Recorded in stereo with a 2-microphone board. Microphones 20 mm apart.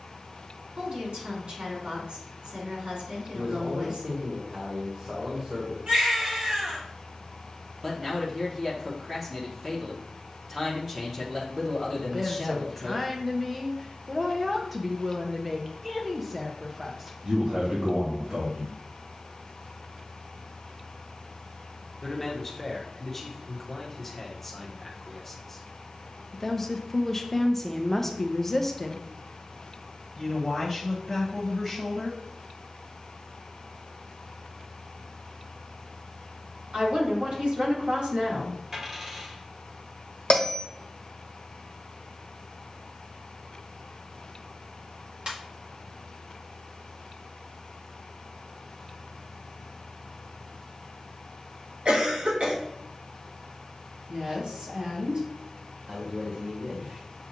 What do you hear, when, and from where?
0.8 s a woman speaking: 75° right (ahead or behind), 2.5 m
3.3 s a man speaking: 60° right (ahead or behind), 1.3 m
5.9 s a baby crying: 75° right (ahead or behind), 2.5 m
7.8 s a man speaking: 10° right (ahead or behind), 0.8 m
11.9 s a woman speaking: 10° right (ahead or behind), 0.5 m
17.2 s a man speaking: 75° right (ahead or behind), 2.5 m
22.0 s a man speaking: 10° left (ahead or behind), 1.0 m
26.3 s a woman speaking: 15° left (ahead or behind), 0.5 m
30.2 s a man speaking: 10° right (ahead or behind), 1.1 m
36.7 s a woman speaking: 80° right, 1.9 m
38.7 s a dropped coin: 30° right (ahead or behind), 1.3 m
40.3 s a bell: 70° left (ahead or behind), 1.1 m
45.3 s a ringtone: 70° right (ahead or behind), 1.5 m
51.9 s a cough: 80° right, 1.3 m
54.1 s a woman speaking: 55° right (ahead or behind), 1.4 m
55.9 s a man speaking: 70° right (ahead or behind), 2 m